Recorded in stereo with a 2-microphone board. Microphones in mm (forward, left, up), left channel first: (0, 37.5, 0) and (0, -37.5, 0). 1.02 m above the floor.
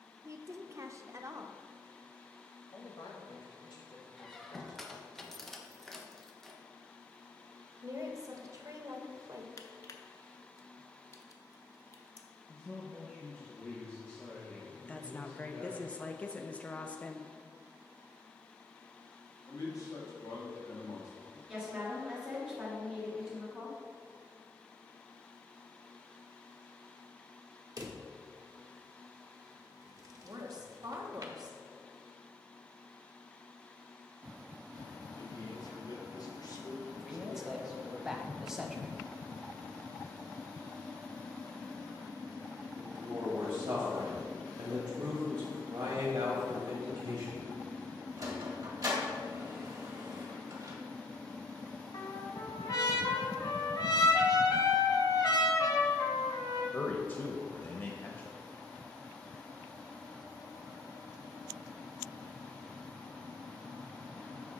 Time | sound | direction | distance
0.2 | a woman speaking | 40° right (ahead or behind) | 0.6 m
2.7 | a man speaking | 70° left (ahead or behind) | 1.6 m
4.2 | a squeak | 5° left (ahead or behind) | 0.8 m
7.8 | a woman speaking | 45° right (ahead or behind) | 0.9 m
9.6 | crushing | 45° left (ahead or behind) | 0.6 m
12.5 | a man speaking | 15° left (ahead or behind) | 1.0 m
14.9 | a woman speaking | 20° left (ahead or behind) | 0.5 m
19.5 | a man speaking | 50° left (ahead or behind) | 2.5 m
21.5 | a woman speaking | 10° right (ahead or behind) | 1.6 m
27.8 | a drawer | 50° right (ahead or behind) | 0.8 m
30.2 | a woman speaking | 55° right (ahead or behind) | 1.0 m
35.2 | a man speaking | 60° left (ahead or behind) | 1.3 m
37.0 | a man speaking | 5° right (ahead or behind) | 0.8 m
42.8 | a man speaking | 75° right (ahead or behind) | 2 m
48.2 | a sliding door | 55° right (ahead or behind) | 1.4 m
51.9 | a trumpet | 55° left (ahead or behind) | 1.0 m
56.7 | a man speaking | 30° left (ahead or behind) | 0.7 m